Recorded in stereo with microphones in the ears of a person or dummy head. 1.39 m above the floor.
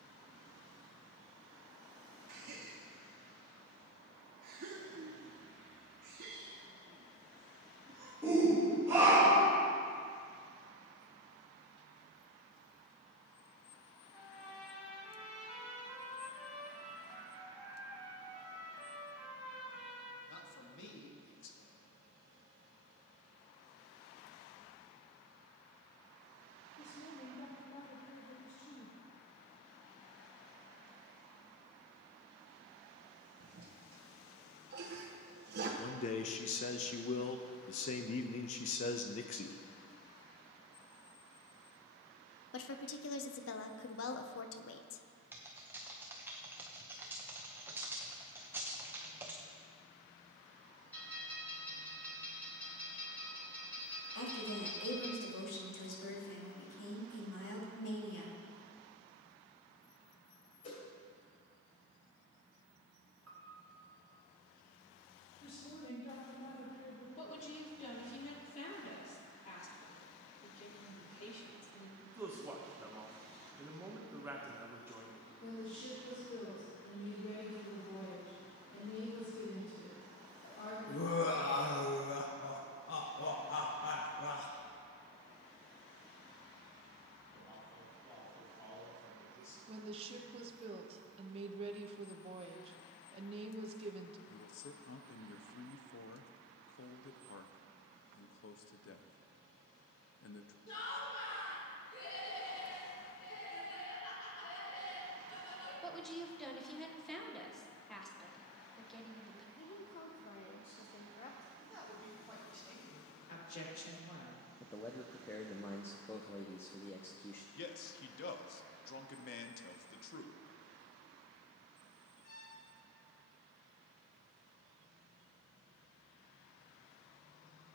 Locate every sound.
2.3 s a gasp: 50° right (ahead or behind), 1.6 m
8.2 s a shout: 10° right (ahead or behind), 4 m
14.1 s a trumpet: 5° left (ahead or behind), 4 m
20.3 s a man speaking: 75° left (ahead or behind), 1.9 m
26.8 s a woman speaking: 45° left (ahead or behind), 1.2 m
33.4 s a toilet flushing: 50° right (ahead or behind), 1.2 m
35.8 s a man speaking: 50° left (ahead or behind), 0.7 m
42.5 s a woman speaking: 80° left, 0.7 m
45.3 s typing on a keyboard: 5° right (ahead or behind), 1.0 m
50.9 s a bell: 10° left (ahead or behind), 4 m
54.1 s a woman speaking: 85° left, 3 m
60.6 s a whoosh: 50° left (ahead or behind), 2.5 m
63.3 s a piano: 80° right, 1.4 m
65.4 s a woman speaking: 40° left (ahead or behind), 1.4 m
67.2 s a woman speaking: 45° left (ahead or behind), 4 m
72.0 s a man speaking: 10° right (ahead or behind), 1.1 m
75.4 s a woman speaking: 65° left (ahead or behind), 3.5 m
80.9 s laughter: 70° left (ahead or behind), 0.9 m
87.3 s a man speaking: 15° left (ahead or behind), 4 m
89.7 s a woman speaking: 40° right (ahead or behind), 1.1 m
94.3 s a man speaking: 70° left (ahead or behind), 0.8 m
100.7 s laughter: 35° left (ahead or behind), 4.5 m
105.8 s a woman speaking: centre (ahead or behind), 1.3 m
109.5 s a woman speaking: 50° left (ahead or behind), 0.8 m
111.6 s a woman speaking: 10° left (ahead or behind), 4.5 m
113.3 s a man speaking: 50° left (ahead or behind), 3.5 m
114.6 s a man speaking: 10° left (ahead or behind), 0.6 m
117.5 s a man speaking: 55° left (ahead or behind), 0.9 m
122.2 s a violin: 60° left (ahead or behind), 2.5 m